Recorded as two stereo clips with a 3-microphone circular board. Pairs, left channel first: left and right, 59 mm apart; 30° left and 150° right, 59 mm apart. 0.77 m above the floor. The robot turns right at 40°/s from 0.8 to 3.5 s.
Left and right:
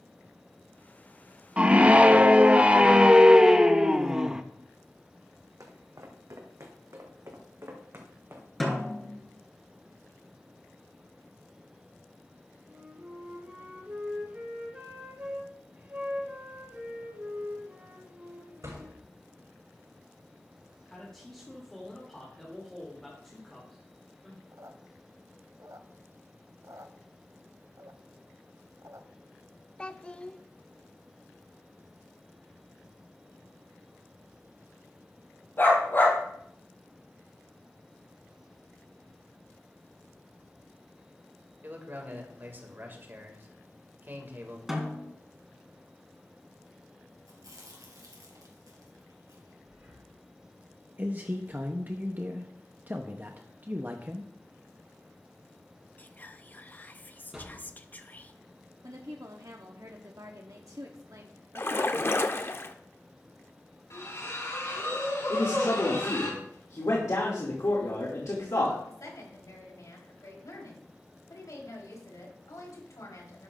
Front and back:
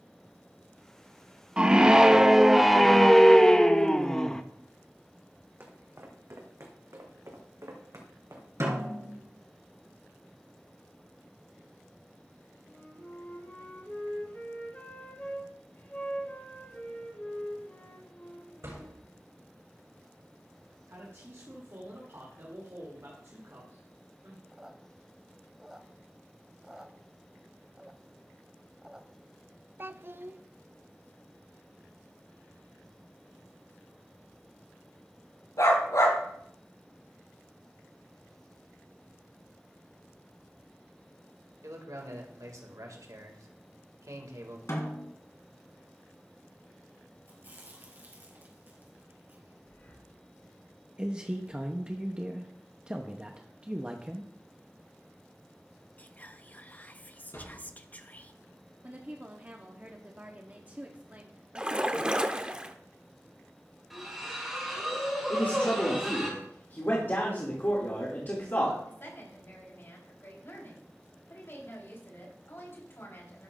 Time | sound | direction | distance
1.6 | a scream | 110° right | 0.8 m
5.6 | footsteps | 100° right | 2.5 m
8.6 | a snare drum | straight behind | 3 m
12.7 | a flute | 30° right | 5.5 m
18.6 | a thud | 115° right | 7 m
20.9 | a man speaking | 175° left | 3 m
24.5 | a squeak | 70° right | 1.0 m
29.8 | a child speaking | 165° left | 0.6 m
35.6 | a dog barking | 40° left | 6 m
41.6 | a man speaking | 140° right | 2.5 m
44.7 | a snare drum | 5° right | 2.5 m
47.3 | chewing | 95° right | 3 m
49.6 | breathing | 35° right | 6.5 m
51.0 | a man speaking | 95° right | 0.8 m
56.0 | whispering | 60° left | 0.8 m
57.3 | a thud | 10° right | 7 m
58.8 | a woman speaking | 90° right | 1.1 m
61.5 | a splash | 140° left | 0.8 m
63.9 | a splash | 120° left | 5.5 m
65.3 | a man speaking | 75° left | 2.5 m
68.9 | a woman speaking | 75° left | 4 m